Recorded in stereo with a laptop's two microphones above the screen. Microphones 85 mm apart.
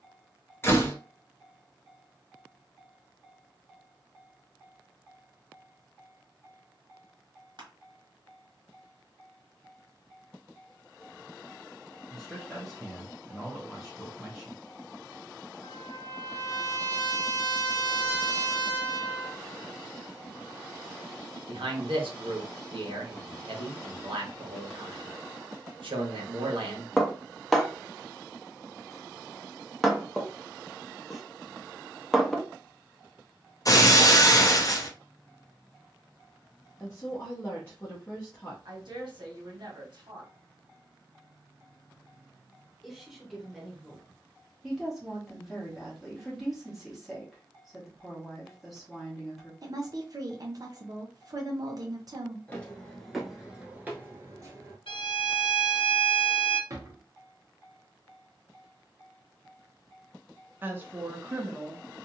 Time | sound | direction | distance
0.6 | a door slam | 30° left (ahead or behind) | 0.6 m
7.6 | crushing | 60° right (ahead or behind) | 1.2 m
12.1 | a man speaking | centre (ahead or behind) | 0.7 m
15.6 | a trumpet | 45° left (ahead or behind) | 1.1 m
21.5 | a man speaking | 80° right | 1.1 m
27.0 | dishes clattering | centre (ahead or behind) | 0.7 m
33.6 | breaking glass | 40° left (ahead or behind) | 0.5 m
36.8 | a woman speaking | 25° left (ahead or behind) | 0.7 m
38.6 | a woman speaking | 65° right (ahead or behind) | 1.4 m
42.8 | a woman speaking | centre (ahead or behind) | 1.3 m
44.6 | a woman speaking | centre (ahead or behind) | 1.0 m
49.6 | a woman speaking | 45° right (ahead or behind) | 0.6 m
52.5 | footsteps | 20° left (ahead or behind) | 1.1 m
54.9 | a violin | 80° left | 0.6 m
56.7 | a drawer | 40° right (ahead or behind) | 0.8 m
60.6 | a woman speaking | 25° right (ahead or behind) | 0.8 m